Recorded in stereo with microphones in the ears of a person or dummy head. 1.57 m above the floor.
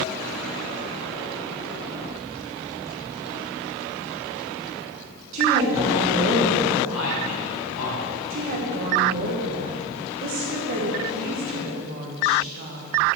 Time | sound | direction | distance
5.3 | a woman speaking | 45° right (ahead or behind) | 2 m
6.9 | a man speaking | 80° left | 1.9 m
8.3 | a woman speaking | 45° right (ahead or behind) | 1.2 m